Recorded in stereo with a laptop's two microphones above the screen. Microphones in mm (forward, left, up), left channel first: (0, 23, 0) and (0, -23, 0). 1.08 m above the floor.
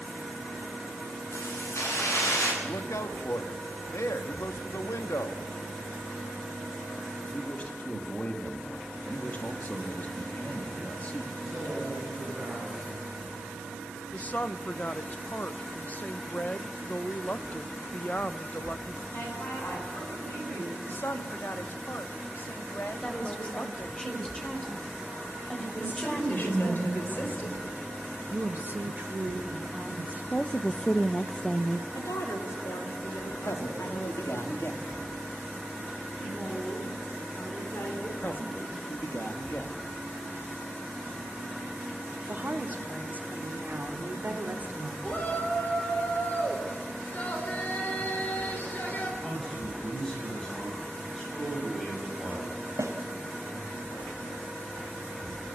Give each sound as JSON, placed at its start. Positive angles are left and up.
{"t": 1.3, "sound": "keys jangling", "side_deg": 90, "distance_m": 9.5}
{"t": 2.6, "sound": "a man speaking", "side_deg": 80, "distance_m": 1.7}
{"t": 7.3, "sound": "a man speaking", "side_deg": 35, "distance_m": 1.7}
{"t": 11.3, "sound": "a woman speaking", "side_deg": -15, "distance_m": 10.0}
{"t": 14.1, "sound": "a woman speaking", "side_deg": 30, "distance_m": 0.7}
{"t": 19.1, "sound": "a woman speaking", "side_deg": 45, "distance_m": 9.0}
{"t": 20.8, "sound": "a woman speaking", "side_deg": 50, "distance_m": 1.9}
{"t": 23.0, "sound": "a woman speaking", "side_deg": 20, "distance_m": 6.0}
{"t": 25.8, "sound": "a woman speaking", "side_deg": 40, "distance_m": 4.5}
{"t": 28.3, "sound": "a woman speaking", "side_deg": -35, "distance_m": 1.1}
{"t": 30.3, "sound": "a woman speaking", "side_deg": 20, "distance_m": 0.8}
{"t": 31.9, "sound": "a woman speaking", "side_deg": 85, "distance_m": 2.0}
{"t": 33.4, "sound": "a man speaking", "side_deg": 75, "distance_m": 2.0}
{"t": 36.2, "sound": "a woman speaking", "side_deg": 45, "distance_m": 4.0}
{"t": 38.2, "sound": "a man speaking", "side_deg": 45, "distance_m": 2.5}
{"t": 42.3, "sound": "a woman speaking", "side_deg": -40, "distance_m": 3.5}
{"t": 45.0, "sound": "a shout", "side_deg": 35, "distance_m": 4.5}
{"t": 49.2, "sound": "a man speaking", "side_deg": 15, "distance_m": 8.0}
{"t": 52.8, "sound": "a snare drum", "side_deg": -75, "distance_m": 2.5}